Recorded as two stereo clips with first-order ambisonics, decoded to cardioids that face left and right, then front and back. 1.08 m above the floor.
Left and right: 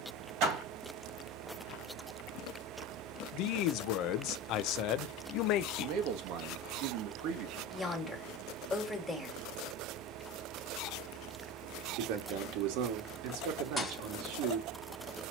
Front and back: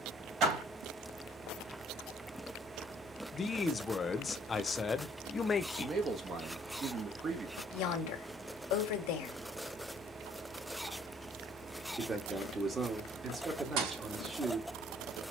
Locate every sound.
0.4 s a door slam: 125° right, 4 m
3.3 s a man speaking: 70° left, 0.6 m
5.8 s a man speaking: 115° right, 1.3 m
7.6 s a woman speaking: 5° left, 1.7 m
12.0 s a man speaking: 105° right, 1.6 m
13.8 s a thud: 170° left, 1.1 m